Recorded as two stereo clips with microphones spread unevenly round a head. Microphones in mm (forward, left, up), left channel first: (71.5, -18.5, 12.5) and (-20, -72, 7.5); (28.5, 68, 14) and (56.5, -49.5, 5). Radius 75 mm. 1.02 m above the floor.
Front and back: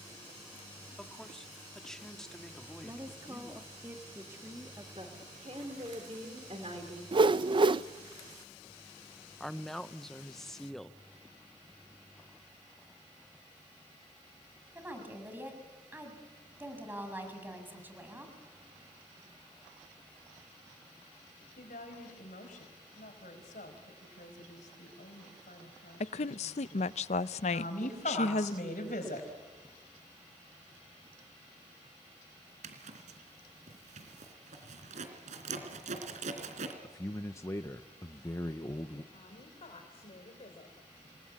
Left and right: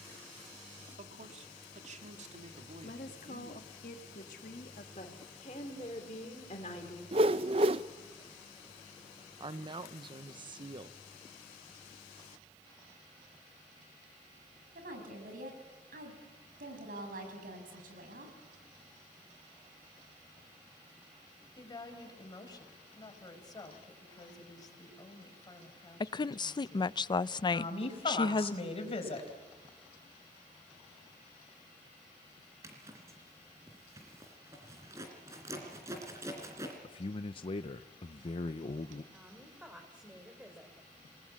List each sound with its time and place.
1.0 s a man speaking: 55° right, 2 m
2.8 s a woman speaking: 135° left, 2 m
5.0 s a woman speaking: 155° left, 3.5 m
7.1 s a whoosh: 115° right, 0.6 m
9.4 s a woman speaking: 55° right, 0.9 m
14.8 s a woman speaking: 80° right, 7 m
21.6 s a woman speaking: 45° left, 5.5 m
26.0 s a woman speaking: 50° left, 0.6 m
27.5 s a woman speaking: 65° left, 4.5 m
32.6 s a zipper: 150° right, 3 m
36.8 s a man speaking: 85° left, 0.7 m
39.1 s a woman speaking: 5° left, 3.5 m